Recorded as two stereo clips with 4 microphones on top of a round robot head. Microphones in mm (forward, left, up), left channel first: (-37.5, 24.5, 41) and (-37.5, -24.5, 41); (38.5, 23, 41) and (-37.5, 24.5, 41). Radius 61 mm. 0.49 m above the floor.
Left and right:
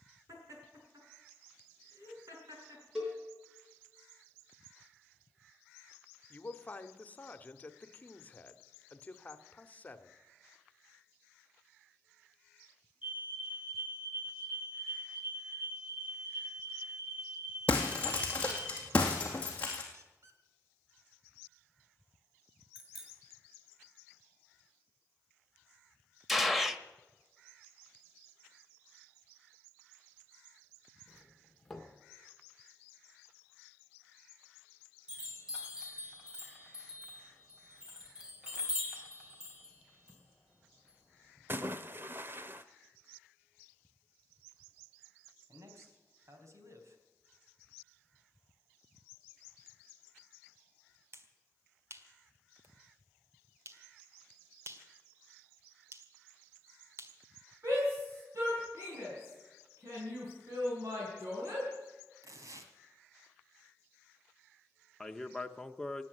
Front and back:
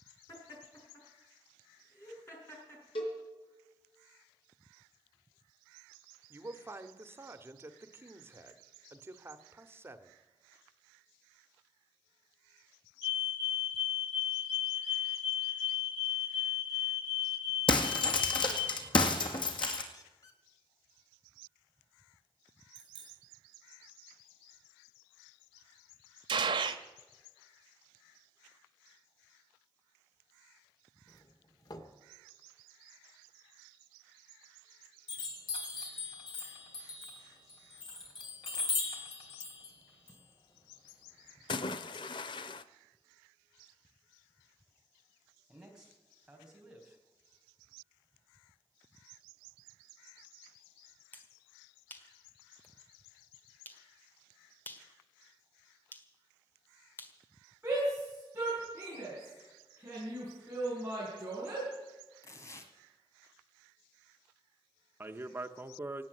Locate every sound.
0.3 s laughter: 55° right, 6 m; by 2.8 s 70° right, 6 m
3.0 s a cowbell: 5° right, 4 m
6.3 s a man speaking: 135° left, 1.2 m
13.0 s a fire alarm: 25° right, 4 m
17.7 s breaking glass: 20° left, 2 m
19.9 s a squeak: 50° right, 1.5 m
22.8 s a bicycle bell: 160° right, 5.5 m
26.3 s a gunshot: 175° right, 1.2 m
31.1 s a doorbell: 5° left, 1.8 m
35.1 s a chime: 15° right, 3.5 m
41.5 s a splash: 30° right, 0.6 m
45.5 s a man speaking: 100° right, 3.5 m
51.1 s a finger snap: 70° right, 1.8 m
57.6 s a shout: 115° right, 6 m
62.2 s tearing paper: 60° right, 1.5 m
65.0 s a man speaking: 165° left, 0.8 m